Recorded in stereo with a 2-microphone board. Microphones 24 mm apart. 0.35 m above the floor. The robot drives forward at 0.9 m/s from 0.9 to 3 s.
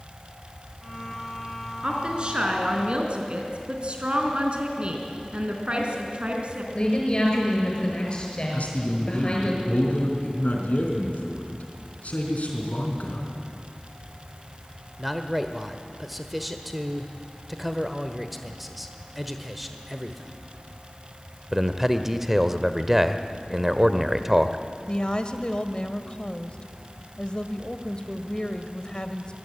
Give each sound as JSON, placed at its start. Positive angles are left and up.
{"t": 1.8, "sound": "a woman speaking", "side_deg": -35, "distance_m": 4.5}
{"t": 6.7, "sound": "a woman speaking", "side_deg": 40, "distance_m": 7.5}
{"t": 8.5, "sound": "a man speaking", "side_deg": 70, "distance_m": 4.5}
{"t": 15.0, "sound": "a man speaking", "side_deg": 0, "distance_m": 1.2}
{"t": 21.5, "sound": "a man speaking", "side_deg": -10, "distance_m": 1.1}
{"t": 24.9, "sound": "a woman speaking", "side_deg": 40, "distance_m": 1.4}